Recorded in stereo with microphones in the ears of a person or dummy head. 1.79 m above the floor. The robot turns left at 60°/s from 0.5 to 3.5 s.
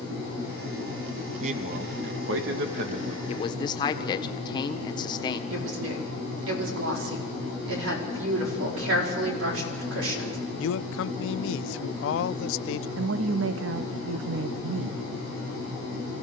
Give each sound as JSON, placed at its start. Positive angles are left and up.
{"t": 1.4, "sound": "a man speaking", "azimuth_deg": -45, "distance_m": 2.0}
{"t": 3.3, "sound": "a man speaking", "side_deg": 35, "distance_m": 1.4}
{"t": 5.5, "sound": "a woman speaking", "side_deg": -90, "distance_m": 5.0}
{"t": 10.6, "sound": "a man speaking", "side_deg": 75, "distance_m": 0.7}
{"t": 13.0, "sound": "a woman speaking", "side_deg": -80, "distance_m": 0.7}